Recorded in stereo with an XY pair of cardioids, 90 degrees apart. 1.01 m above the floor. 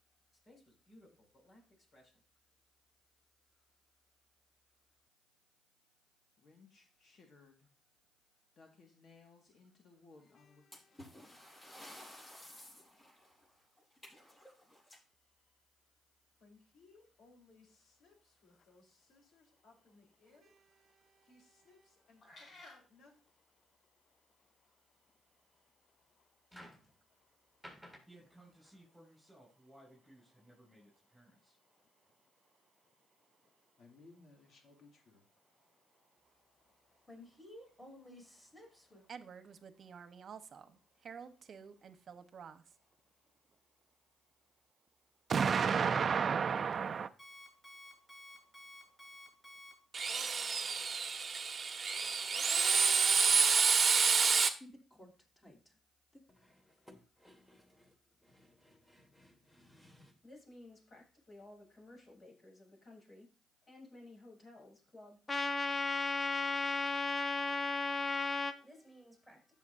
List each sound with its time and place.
0.3 s a man speaking: 40° left, 6.5 m
6.4 s a woman speaking: 55° left, 1.8 m
10.7 s a splash: 25° left, 8.5 m
16.4 s a woman speaking: 70° left, 4 m
22.2 s a cat meowing: 45° left, 3 m
26.5 s a cupboard door: 10° left, 7.5 m
28.1 s a man speaking: straight ahead, 6.5 m
33.8 s a man speaking: 65° left, 2.5 m
37.1 s a woman speaking: 15° left, 8 m
39.1 s a woman speaking: 55° right, 1.2 m
45.3 s an explosion: 45° right, 0.6 m
47.2 s an alarm clock: 5° left, 8.5 m
49.9 s a drill: 40° right, 1.1 m
54.6 s a woman speaking: 20° left, 3 m
56.3 s cutlery clinking: 10° left, 2 m
60.2 s a woman speaking: 40° left, 7.5 m
65.3 s a trumpet: 25° left, 1.0 m
68.6 s a woman speaking: 5° left, 7.5 m